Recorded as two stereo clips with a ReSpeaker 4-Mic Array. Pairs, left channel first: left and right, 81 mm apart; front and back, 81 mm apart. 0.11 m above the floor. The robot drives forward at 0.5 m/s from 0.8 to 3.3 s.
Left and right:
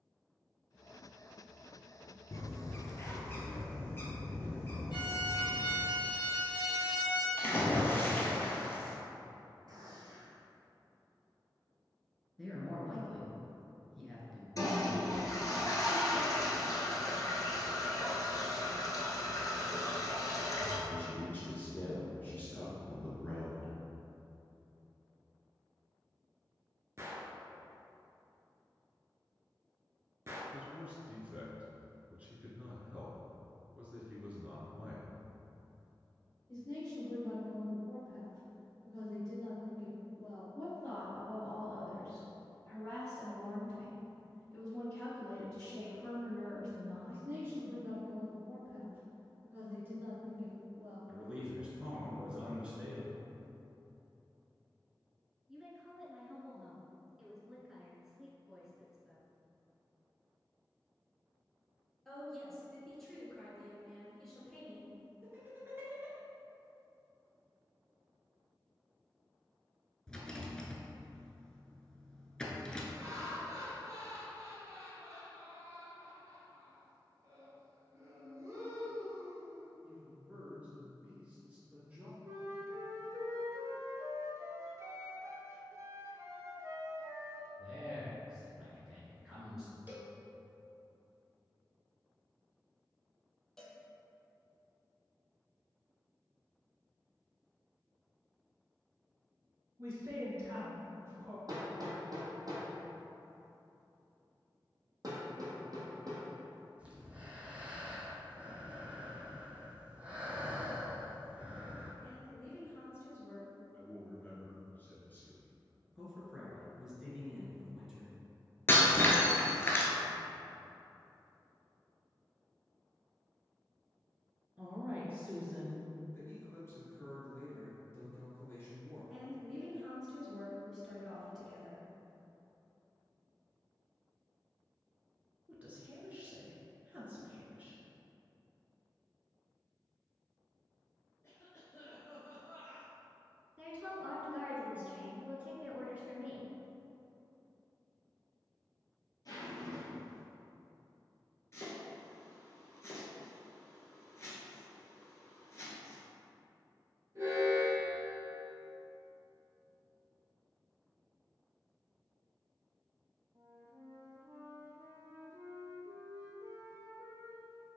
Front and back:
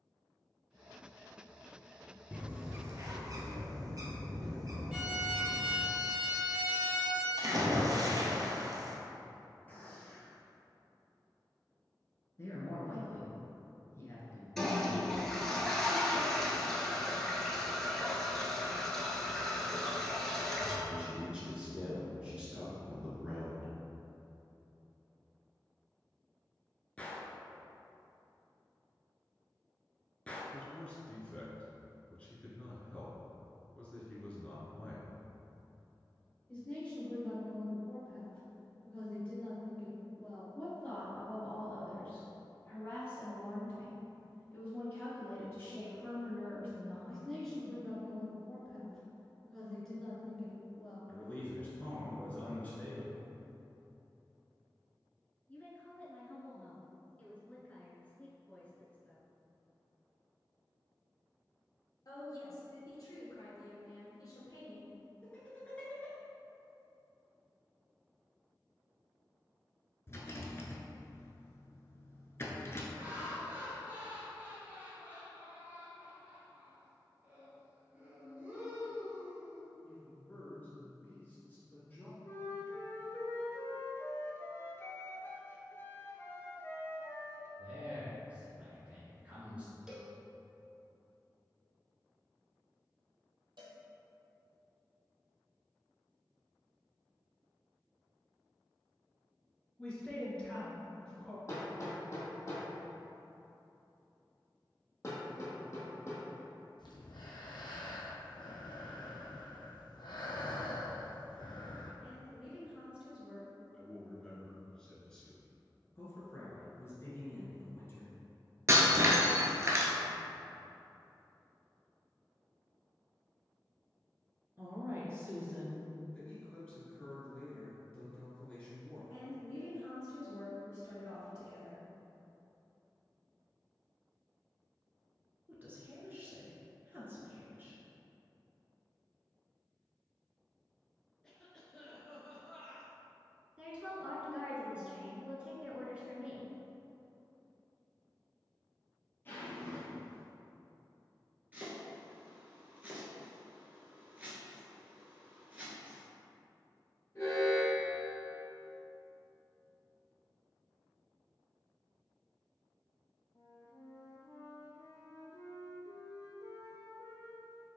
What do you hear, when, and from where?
2.3 s a bird: 110° left, 0.5 m; by 5.9 s 145° left, 0.8 m
4.9 s a violin: 105° left, 1.1 m
7.4 s a splash: 150° left, 0.8 m
9.7 s a gunshot: 65° right, 1.0 m
12.4 s a man speaking: 5° left, 1.3 m
14.6 s a toilet flushing: 85° left, 0.9 m
20.9 s a man speaking: 120° left, 1.5 m
27.0 s a gunshot: 65° right, 0.7 m
30.5 s a man speaking: 50° right, 1.1 m
36.5 s a woman speaking: 70° left, 1.7 m
40.5 s a woman speaking: 35° left, 1.9 m
47.1 s a woman speaking: 80° right, 1.2 m
51.1 s a man speaking: 35° right, 1.6 m
55.5 s a woman speaking: 20° right, 1.1 m
62.0 s a woman speaking: 5° left, 1.8 m
65.2 s laughter: 60° right, 1.2 m
70.1 s a rattle: 15° left, 0.7 m
72.9 s laughter: 120° right, 1.6 m
79.8 s a man speaking: 35° right, 1.9 m
82.2 s a flute: 50° right, 0.7 m
87.6 s a man speaking: 160° right, 1.6 m
89.9 s a cowbell: 115° right, 0.8 m
93.6 s a cowbell: 170° left, 0.9 m
99.8 s a woman speaking: 70° right, 1.6 m
101.5 s hammering: 55° right, 1.4 m
106.8 s breathing: 15° right, 0.8 m
112.0 s a woman speaking: 115° left, 1.3 m
113.7 s a man speaking: 65° left, 1.3 m
116.0 s a man speaking: 10° right, 1.6 m
118.7 s breaking glass: 140° left, 0.7 m
124.6 s a woman speaking: 145° right, 1.5 m
126.1 s a man speaking: 65° left, 2.0 m
129.1 s a woman speaking: 5° left, 1.8 m
135.5 s a woman speaking: 140° right, 1.2 m
141.2 s a cough: 75° left, 1.6 m
143.6 s a woman speaking: 130° right, 1.1 m
149.2 s a zipper: 60° left, 1.3 m
151.5 s chopping: 120° left, 1.3 m
157.2 s an alarm: 50° right, 1.8 m
163.3 s a flute: 40° right, 0.7 m